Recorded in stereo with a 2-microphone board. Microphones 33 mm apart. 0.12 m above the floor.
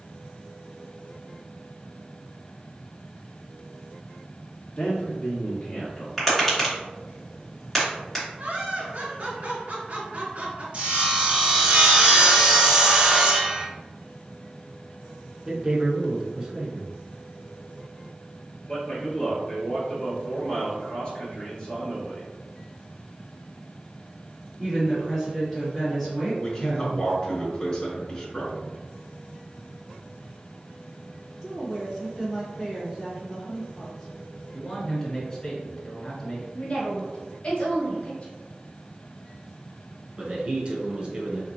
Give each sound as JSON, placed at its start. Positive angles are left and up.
{"t": 4.8, "sound": "a man speaking", "side_deg": 35, "distance_m": 1.4}
{"t": 6.2, "sound": "tapping", "side_deg": 5, "distance_m": 1.7}
{"t": 8.4, "sound": "laughter", "side_deg": -40, "distance_m": 1.7}
{"t": 10.7, "sound": "sawing", "side_deg": -35, "distance_m": 1.4}
{"t": 15.4, "sound": "a man speaking", "side_deg": -20, "distance_m": 1.1}
{"t": 18.7, "sound": "a man speaking", "side_deg": 30, "distance_m": 1.7}
{"t": 24.6, "sound": "a woman speaking", "side_deg": 10, "distance_m": 1.7}
{"t": 26.4, "sound": "a man speaking", "side_deg": 25, "distance_m": 1.4}
{"t": 31.4, "sound": "a woman speaking", "side_deg": 15, "distance_m": 1.9}
{"t": 34.5, "sound": "a man speaking", "side_deg": 20, "distance_m": 1.1}
{"t": 36.5, "sound": "a woman speaking", "side_deg": 45, "distance_m": 1.5}
{"t": 40.2, "sound": "a man speaking", "side_deg": -30, "distance_m": 1.2}